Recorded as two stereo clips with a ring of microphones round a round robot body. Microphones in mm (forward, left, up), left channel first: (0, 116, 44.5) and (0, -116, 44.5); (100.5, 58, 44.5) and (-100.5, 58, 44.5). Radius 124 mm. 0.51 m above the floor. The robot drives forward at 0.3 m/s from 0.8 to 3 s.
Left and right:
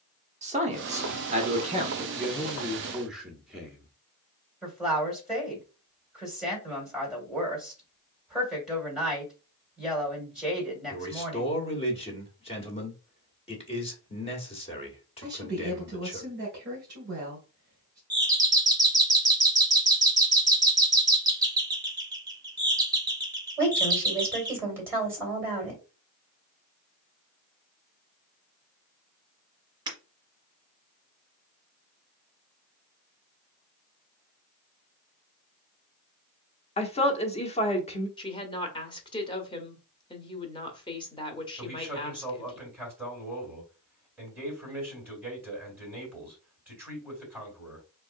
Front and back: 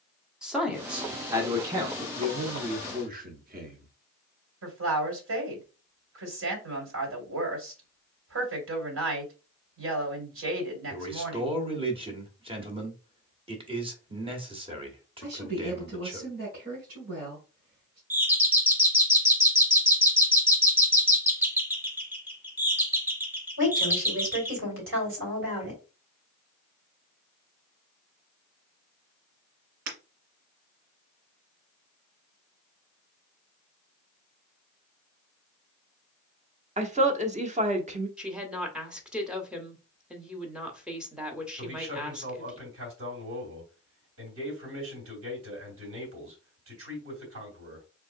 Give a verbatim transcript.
Science had to account with whom the emotion came. Her flowers fade. Chrysanthemums are the worst. Perfect overnight, yellow and jaded next morning. Restore religion, gentlemen. It is necessary to I shall be able to assume that character well. Wait, Joey, she whispered. He's going to tell us all about it. I felt as if I had com- She had not asked it of him, and he would not face that which she so might ask himself up in Castelnuovo and gave permission to Gaeta and to Naples to treat with the conqueror.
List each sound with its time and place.
0.4 s a man speaking: 95° right, 1.0 m; by 2.1 s 135° right, 1.1 m
2.2 s a man speaking: 175° right, 0.7 m
4.6 s a woman speaking: 175° right, 2.5 m
10.9 s a man speaking: 140° left, 1.4 m
15.2 s a woman speaking: 135° right, 2.0 m
18.1 s a doorbell: 120° right, 1.1 m
23.6 s a woman speaking: 170° right, 3 m
29.9 s breaking glass: 160° right, 1.9 m
36.8 s a woman speaking: 145° left, 1.0 m
38.2 s a woman speaking: 105° left, 0.9 m
41.6 s a man speaking: 170° right, 3 m